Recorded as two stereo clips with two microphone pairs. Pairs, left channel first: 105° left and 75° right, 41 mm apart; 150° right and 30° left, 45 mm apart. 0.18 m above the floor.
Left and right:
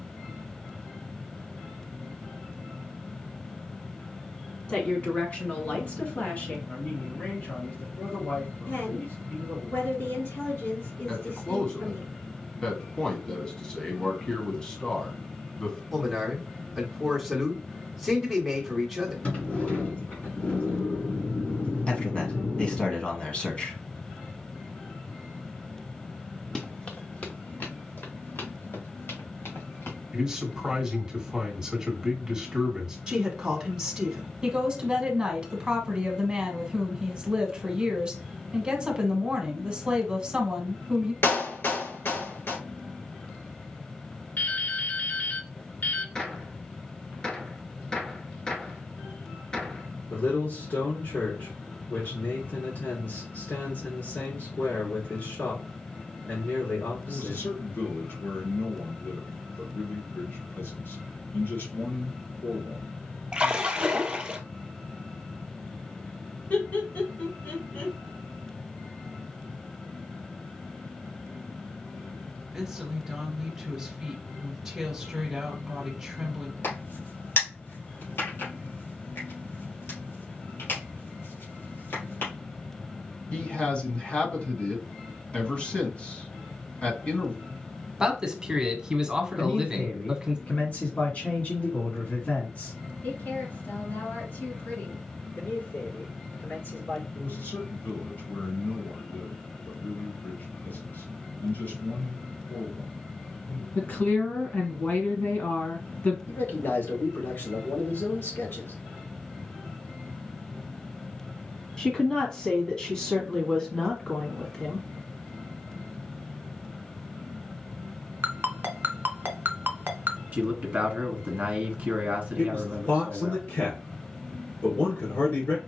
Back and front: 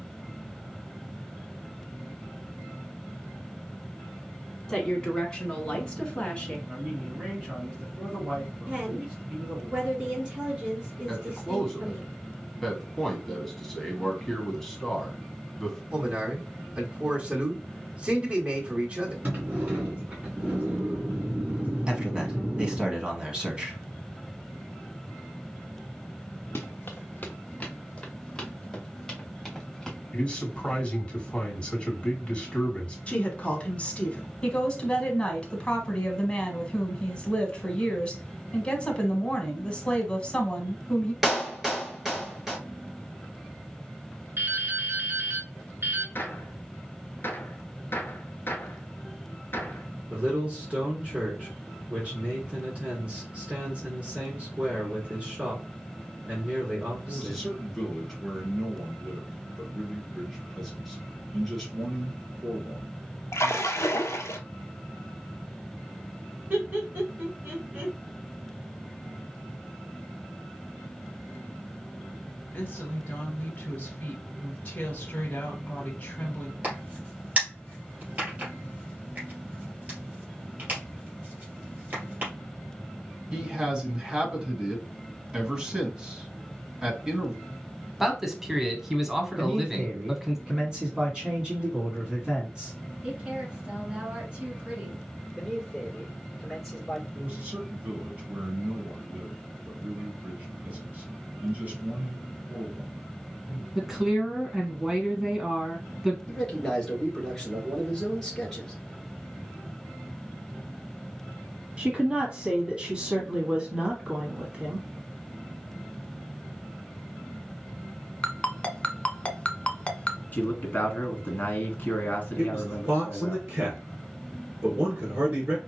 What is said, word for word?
Set your directional lights to flashing. Our medium range on is to throw the white from at ten. Least view the Whether the intelligence is At the distinct close of from it, the... at the point, that is to say, marked here with a star. The pulmonary and core salute seem to be made for each other. After that, they started on their search. It's surprising to find such a big disturbance. She had called him Stephen. He goes to bed at night, the property of the man with whom he has lived for years, and gets up in the morning, the slave of someone whom he... The little stone church, which Nathan attends, stands in the same square with his shop, and nearly opposite. There was a certain village where no one lived but really rich peasants, and just one poor one. Instantly, Don leaped to his feet, with tail straight out and body trembling. He has inhabited it ever since, at intervals. About this period, he was offered a living of con commences by changing the order of events. Take care, Estelle, thou art too pretty. The new theory commences by... There was a certain village where no one lived but really rich peasants, and just one poor one. The clearer and whiter they are, the... He recognized a reproduction of one of his own sketches. She could not say that she certainly was not going with him. She looked about her with the naive curiosity I remember. It was the fox and the cat, but one could hardly recognize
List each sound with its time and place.
4.7 s a woman speaking: 140° left, 1.7 m
6.7 s a man speaking: 90° left, 2 m
8.7 s a woman speaking: 95° left, 3 m
11.1 s a man speaking: 125° left, 1.1 m
15.9 s a man speaking: 15° left, 1.6 m
19.2 s a sliding door: 60° left, 2.5 m
21.9 s a man speaking: 70° left, 1.3 m
26.6 s running footsteps: straight behind, 1.1 m; by 30.0 s 120° left, 3.5 m
30.1 s a man speaking: 135° right, 1.7 m
33.1 s a woman speaking: 145° right, 1.0 m
34.4 s a woman speaking: 115° right, 1.2 m
41.2 s a clap: 110° left, 2.5 m
44.4 s dripping: 60° left, 0.7 m
46.1 s a gunshot: 170° left, 0.9 m
50.1 s a man speaking: 85° left, 2.5 m
57.1 s a man speaking: 120° left, 2 m
63.3 s a splash: 145° right, 0.7 m
66.5 s laughter: 65° left, 1.9 m
72.5 s a woman speaking: 150° right, 1.3 m
76.6 s a crack: 85° left, 3 m
83.3 s a man speaking: 80° left, 1.4 m
88.0 s a man speaking: 35° right, 1.0 m
89.4 s a man speaking: 85° left, 1.9 m
93.0 s a woman speaking: 90° left, 2 m
95.4 s a man speaking: 115° left, 3 m
97.1 s a man speaking: 75° left, 3 m
103.8 s a woman speaking: 110° left, 1.4 m
106.3 s a man speaking: 120° left, 2.5 m
111.8 s a woman speaking: 55° left, 1.5 m
118.2 s a ringtone: 90° right, 0.6 m
120.3 s a man speaking: 120° right, 1.3 m
122.4 s a man speaking: 75° left, 2 m